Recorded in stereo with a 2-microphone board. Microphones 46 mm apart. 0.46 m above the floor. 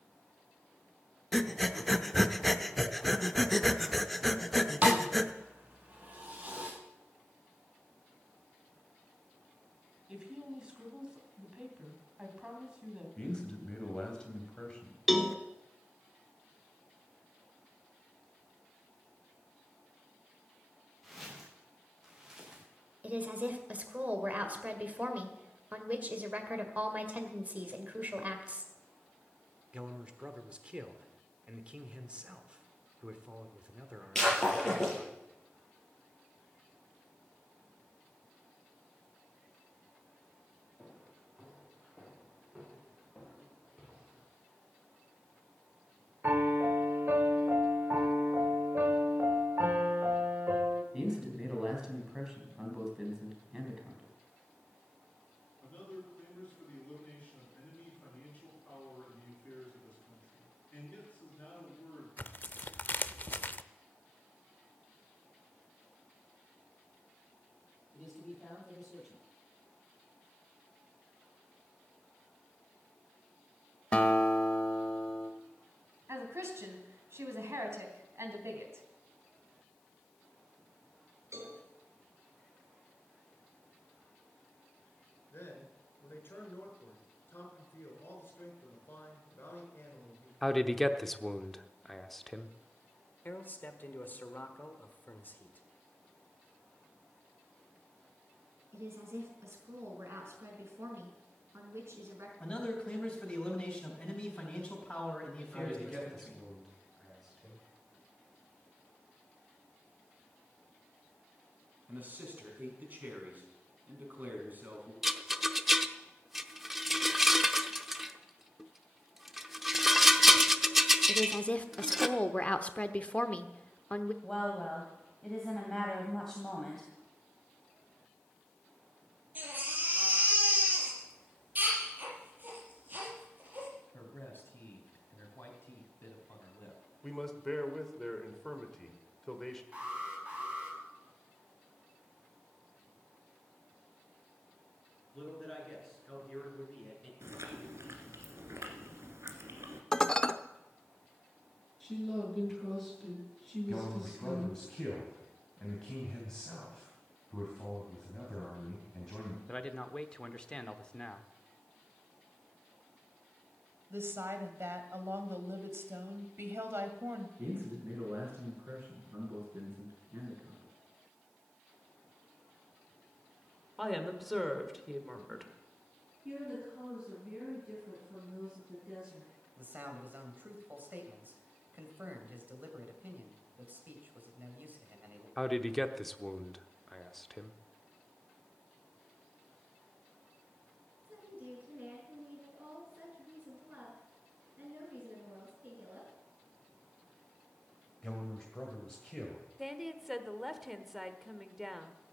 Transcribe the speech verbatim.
If he only scribbles the paper, I promise you that the incident made a lasting impression. It is as if a scroll were outspread before me, on which is a record of all my tendencies and crucial acts. Gelinor's brother was killed, and the king himself, who had followed with another army. The incident made a lasting impression on both Vincent and the Count. Another claimers for the elimination of enemy financial power in the affairs of this country. And yet this is not a word. It is to be found for the searching. As a Christian, she was a heretic and a bigot. How did he get this wound? I asked him. Harold stepped into a sirocco of furnace heat. It is as if a scroll were outspread before me, on which is a record. Another claimers for the elimination of enemy financial power in the affairs of the country. How did he get this wound? I asked him. And the sister ate the cherries and declared herself. It is as if a scroll were outspread before me, on which... Well, well, it isn't a matter of much moment. Her breast heaved, and her white teeth bit upon her lip. We must bear with their infirmity, till they... Sh- Little did I guess how dear it would be at any She loved and trusted. She was Gelinor's brother was killed, and the king himself, who had followed with another army and joined them. But I did not wait to understand all this now. This side of that, along the livid stone, beheld I horn. The incident made a lasting impression on both Vincent and the Count. I am observed, he murmured. Here the colors are very different from those of the desert. The sound of his own truthful statements confirmed his deliberate opinion that speech was of no use to him any longer. How did he get this wound? I asked him. Such a dear man who needed all such reason of love, and no reason in the world to take ill of. Gelinor's brother was killed. Dandy had said the left-hand side coming down.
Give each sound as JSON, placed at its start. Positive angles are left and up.
{"t": 1.3, "sound": "breathing", "side_deg": 5, "distance_m": 0.7}
{"t": 4.8, "sound": "a thud", "side_deg": -35, "distance_m": 4.0}
{"t": 10.1, "sound": "a woman speaking", "side_deg": -20, "distance_m": 3.5}
{"t": 13.2, "sound": "a man speaking", "side_deg": 20, "distance_m": 3.5}
{"t": 15.1, "sound": "a cowbell", "side_deg": 0, "distance_m": 1.0}
{"t": 21.0, "sound": "footsteps", "side_deg": 0, "distance_m": 6.0}
{"t": 23.0, "sound": "a woman speaking", "side_deg": -35, "distance_m": 1.9}
{"t": 29.7, "sound": "a man speaking", "side_deg": -25, "distance_m": 1.3}
{"t": 34.1, "sound": "breaking glass", "side_deg": 10, "distance_m": 6.5}
{"t": 40.8, "sound": "footsteps", "side_deg": 5, "distance_m": 9.0}
{"t": 46.2, "sound": "a piano", "side_deg": -55, "distance_m": 1.1}
{"t": 50.9, "sound": "a man speaking", "side_deg": -15, "distance_m": 4.0}
{"t": 55.6, "sound": "a man speaking", "side_deg": 30, "distance_m": 8.0}
{"t": 62.2, "sound": "tearing paper", "side_deg": 45, "distance_m": 0.5}
{"t": 67.9, "sound": "a man speaking", "side_deg": 5, "distance_m": 8.5}
{"t": 73.9, "sound": "a guitar", "side_deg": 30, "distance_m": 1.1}
{"t": 76.1, "sound": "a woman speaking", "side_deg": -75, "distance_m": 3.0}
{"t": 81.3, "sound": "a cowbell", "side_deg": -80, "distance_m": 3.5}
{"t": 85.3, "sound": "a man speaking", "side_deg": 50, "distance_m": 5.0}
{"t": 90.4, "sound": "a man speaking", "side_deg": 5, "distance_m": 0.7}
{"t": 93.2, "sound": "a man speaking", "side_deg": 45, "distance_m": 1.5}
{"t": 98.7, "sound": "a woman speaking", "side_deg": -80, "distance_m": 4.5}
{"t": 102.4, "sound": "a man speaking", "side_deg": 20, "distance_m": 3.5}
{"t": 105.5, "sound": "a man speaking", "side_deg": 0, "distance_m": 6.5}
{"t": 111.9, "sound": "a man speaking", "side_deg": -40, "distance_m": 4.0}
{"t": 115.0, "sound": "a rattle", "side_deg": -5, "distance_m": 0.7}
{"t": 121.1, "sound": "a woman speaking", "side_deg": 30, "distance_m": 0.8}
{"t": 124.2, "sound": "a woman speaking", "side_deg": 10, "distance_m": 2.0}
{"t": 129.3, "sound": "a baby crying", "side_deg": -40, "distance_m": 5.5}
{"t": 133.9, "sound": "a man speaking", "side_deg": 50, "distance_m": 3.0}
{"t": 137.0, "sound": "a man speaking", "side_deg": 10, "distance_m": 1.7}
{"t": 139.7, "sound": "an alarm", "side_deg": -25, "distance_m": 6.0}
{"t": 145.1, "sound": "a man speaking", "side_deg": 10, "distance_m": 6.0}
{"t": 147.2, "sound": "chewing", "side_deg": -85, "distance_m": 1.9}
{"t": 149.9, "sound": "dishes clattering", "side_deg": 15, "distance_m": 0.6}
{"t": 151.8, "sound": "a woman speaking", "side_deg": 5, "distance_m": 8.0}
{"t": 153.7, "sound": "a man speaking", "side_deg": 10, "distance_m": 3.0}
{"t": 159.5, "sound": "a man speaking", "side_deg": 20, "distance_m": 0.9}
{"t": 163.9, "sound": "a woman speaking", "side_deg": -65, "distance_m": 2.0}
{"t": 167.4, "sound": "a man speaking", "side_deg": -50, "distance_m": 4.5}
{"t": 173.8, "sound": "a woman speaking", "side_deg": 0, "distance_m": 1.8}
{"t": 176.2, "sound": "a woman speaking", "side_deg": -25, "distance_m": 7.5}
{"t": 179.6, "sound": "a man speaking", "side_deg": -45, "distance_m": 2.5}
{"t": 185.4, "sound": "a man speaking", "side_deg": 5, "distance_m": 0.7}
{"t": 191.0, "sound": "a woman speaking", "side_deg": -35, "distance_m": 5.5}
{"t": 198.0, "sound": "a man speaking", "side_deg": 15, "distance_m": 2.0}
{"t": 199.6, "sound": "a woman speaking", "side_deg": -5, "distance_m": 1.2}